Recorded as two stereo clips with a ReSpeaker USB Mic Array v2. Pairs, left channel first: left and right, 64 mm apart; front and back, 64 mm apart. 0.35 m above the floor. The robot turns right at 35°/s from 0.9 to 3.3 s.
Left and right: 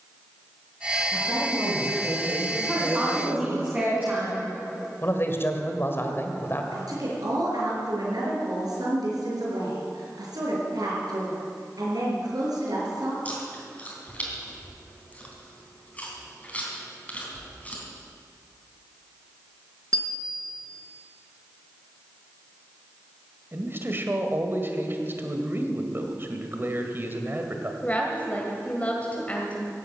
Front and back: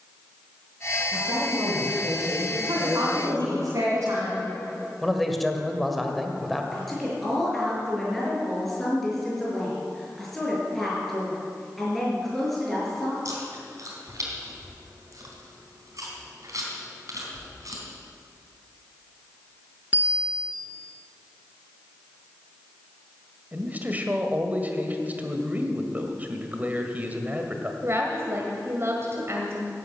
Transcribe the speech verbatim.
Finally, fair time. One of these gentlemen was, I think, without I took it all out through another hole some distance away, a sort of back door, and then closed it up softly. And Mister Shaw always hastens to agree with those who declare he is an advertiser. Throughout his life, he loved to outdo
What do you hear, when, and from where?
1.1 s a woman speaking: 165° right, 7.5 m; by 3.6 s 90° right, 7.5 m
2.6 s a woman speaking: 175° right, 3 m; by 4.4 s 150° right, 3 m
5.0 s a man speaking: 85° left, 1.6 m
6.7 s a woman speaking: 90° right, 6 m
13.2 s chewing: 155° left, 3.5 m
19.9 s a bicycle bell: 120° right, 3.5 m
23.5 s a man speaking: 130° right, 1.7 m
27.8 s a woman speaking: 150° left, 1.9 m